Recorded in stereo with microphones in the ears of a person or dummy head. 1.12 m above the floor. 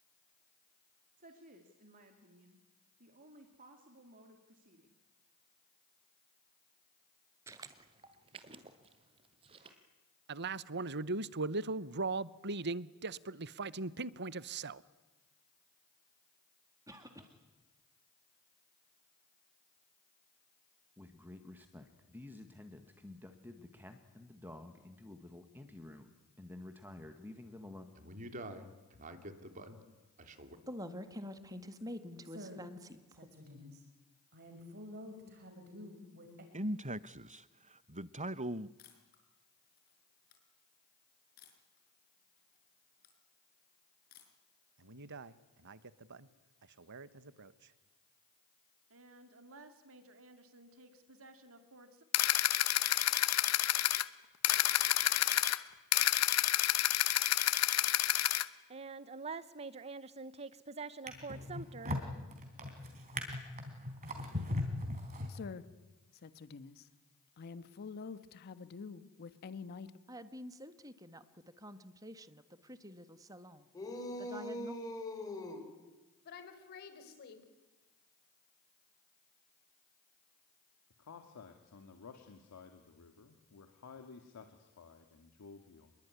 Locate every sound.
1.2 s a woman speaking: 45° right (ahead or behind), 2 m
7.5 s footsteps: 15° right (ahead or behind), 1.1 m; by 9.8 s 30° right (ahead or behind), 3 m
10.3 s a man speaking: 55° right (ahead or behind), 0.8 m
16.9 s a cough: 20° right (ahead or behind), 2.0 m
21.0 s a man speaking: 10° right (ahead or behind), 1.7 m
27.9 s a man speaking: 45° right (ahead or behind), 3 m
30.7 s a woman speaking: 20° right (ahead or behind), 1.9 m
32.2 s a woman speaking: 50° right (ahead or behind), 5.5 m
36.5 s a man speaking: 35° right (ahead or behind), 0.7 m
38.8 s a camera shutter: 50° left (ahead or behind), 5.5 m
44.8 s a man speaking: 60° right (ahead or behind), 1.1 m
48.9 s a woman speaking: 70° right (ahead or behind), 2 m
52.1 s a camera shutter: 85° left, 1.0 m
58.7 s a woman speaking: 35° right (ahead or behind), 0.9 m
61.1 s a drawer: 35° right (ahead or behind), 3.5 m
65.3 s a woman speaking: 55° left (ahead or behind), 1.5 m
70.1 s a woman speaking: 20° right (ahead or behind), 1.3 m
73.7 s a shout: 20° left (ahead or behind), 5.5 m
76.2 s a woman speaking: 55° left (ahead or behind), 4.5 m
80.9 s a man speaking: 85° left, 2 m